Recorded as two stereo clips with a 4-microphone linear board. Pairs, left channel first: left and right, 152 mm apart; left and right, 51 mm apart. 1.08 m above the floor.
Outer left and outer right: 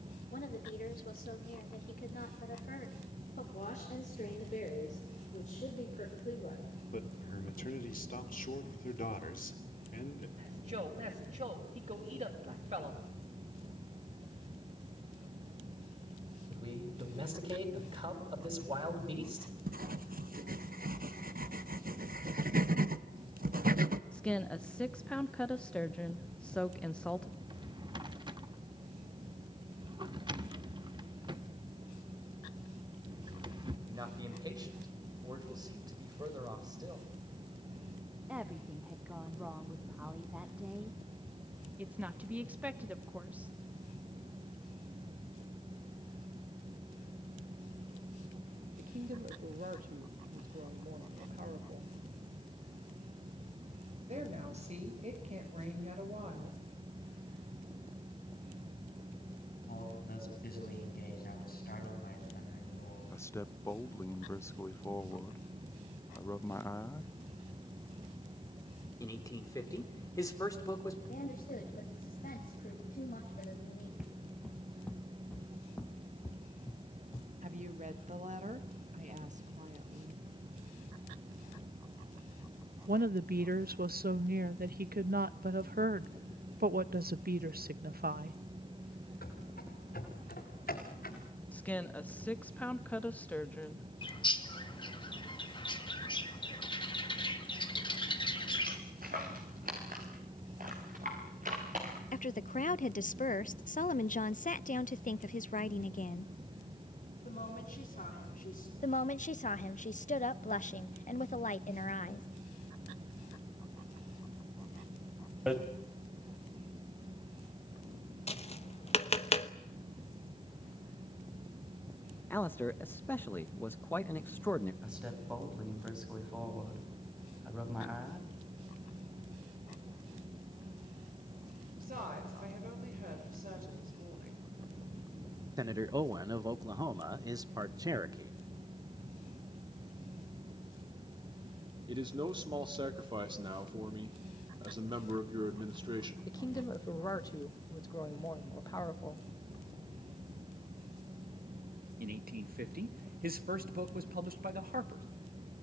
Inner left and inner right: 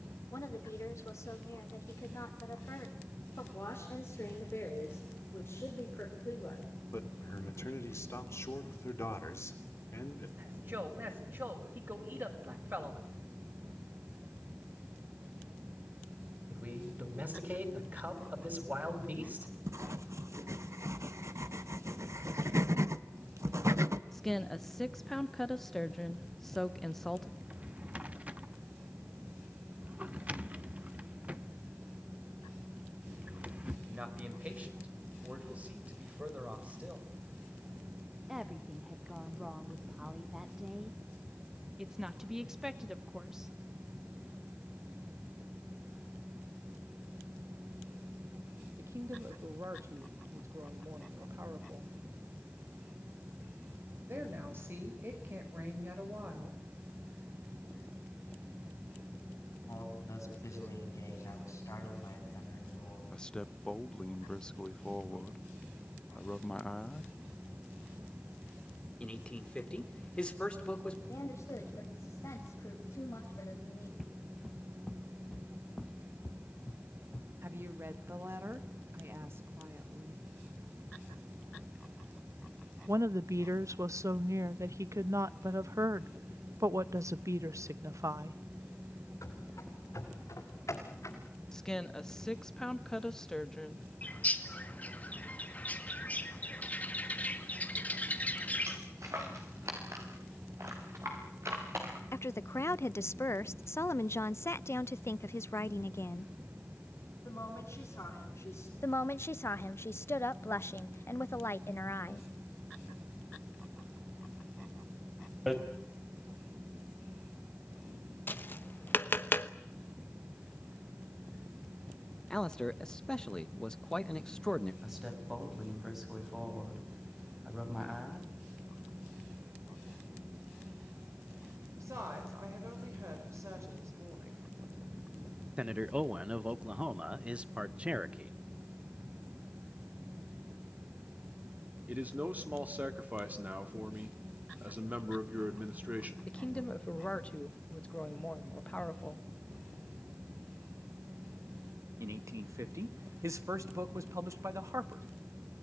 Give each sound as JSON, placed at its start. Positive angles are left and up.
{"t": 0.3, "sound": "a woman speaking", "side_deg": 85, "distance_m": 4.0}
{"t": 3.5, "sound": "a woman speaking", "side_deg": 55, "distance_m": 4.5}
{"t": 6.9, "sound": "a man speaking", "side_deg": 65, "distance_m": 3.0}
{"t": 10.4, "sound": "a man speaking", "side_deg": -50, "distance_m": 6.0}
{"t": 16.5, "sound": "a man speaking", "side_deg": -40, "distance_m": 5.0}
{"t": 19.7, "sound": "writing", "side_deg": -70, "distance_m": 0.9}
{"t": 24.1, "sound": "a woman speaking", "side_deg": 5, "distance_m": 0.9}
{"t": 27.4, "sound": "a drawer", "side_deg": -30, "distance_m": 0.9}
{"t": 33.9, "sound": "a man speaking", "side_deg": -25, "distance_m": 4.5}
{"t": 38.3, "sound": "a woman speaking", "side_deg": -10, "distance_m": 1.2}
{"t": 41.8, "sound": "a woman speaking", "side_deg": -10, "distance_m": 1.2}
{"t": 48.8, "sound": "a woman speaking", "side_deg": -70, "distance_m": 1.7}
{"t": 54.0, "sound": "a woman speaking", "side_deg": -45, "distance_m": 6.0}
{"t": 59.7, "sound": "a man speaking", "side_deg": 85, "distance_m": 8.5}
{"t": 63.1, "sound": "a man speaking", "side_deg": 15, "distance_m": 0.7}
{"t": 69.0, "sound": "a man speaking", "side_deg": 20, "distance_m": 3.5}
{"t": 71.1, "sound": "a woman speaking", "side_deg": 70, "distance_m": 5.0}
{"t": 74.0, "sound": "footsteps", "side_deg": -5, "distance_m": 1.5}
{"t": 77.4, "sound": "a woman speaking", "side_deg": -55, "distance_m": 1.6}
{"t": 82.9, "sound": "a woman speaking", "side_deg": -85, "distance_m": 0.7}
{"t": 89.2, "sound": "running footsteps", "side_deg": 80, "distance_m": 7.5}
{"t": 91.5, "sound": "a woman speaking", "side_deg": 10, "distance_m": 1.7}
{"t": 94.0, "sound": "a bird", "side_deg": 30, "distance_m": 2.0}
{"t": 98.7, "sound": "footsteps", "side_deg": -75, "distance_m": 7.5}
{"t": 102.1, "sound": "a woman speaking", "side_deg": 60, "distance_m": 0.6}
{"t": 107.2, "sound": "a woman speaking", "side_deg": 60, "distance_m": 9.0}
{"t": 108.8, "sound": "a woman speaking", "side_deg": 55, "distance_m": 0.8}
{"t": 115.5, "sound": "hammering", "side_deg": -5, "distance_m": 3.5}
{"t": 118.3, "sound": "tapping", "side_deg": 45, "distance_m": 1.0}
{"t": 122.3, "sound": "a man speaking", "side_deg": 15, "distance_m": 0.7}
{"t": 124.8, "sound": "a man speaking", "side_deg": -5, "distance_m": 6.0}
{"t": 131.8, "sound": "a woman speaking", "side_deg": -70, "distance_m": 5.0}
{"t": 135.6, "sound": "a man speaking", "side_deg": -25, "distance_m": 0.9}
{"t": 141.9, "sound": "a man speaking", "side_deg": -30, "distance_m": 2.0}
{"t": 146.3, "sound": "a woman speaking", "side_deg": 25, "distance_m": 1.6}
{"t": 152.0, "sound": "a man speaking", "side_deg": -80, "distance_m": 1.5}